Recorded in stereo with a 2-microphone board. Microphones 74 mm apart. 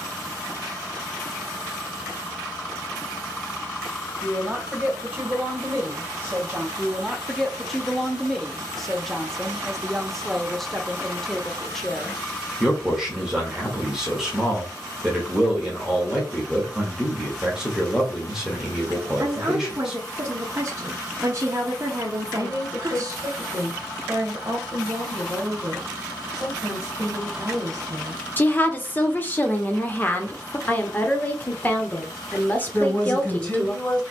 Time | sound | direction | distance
4.2 | a woman speaking | 15° right (ahead or behind) | 1.3 m
6.8 | a woman speaking | 5° left (ahead or behind) | 0.8 m
12.6 | a man speaking | 5° right (ahead or behind) | 1.5 m
19.2 | a woman speaking | 35° right (ahead or behind) | 1.0 m
22.3 | a woman speaking | 50° right (ahead or behind) | 1.3 m
28.4 | a woman speaking | 25° left (ahead or behind) | 0.8 m
30.7 | a woman speaking | 20° left (ahead or behind) | 0.9 m
32.7 | a woman speaking | 15° left (ahead or behind) | 2.5 m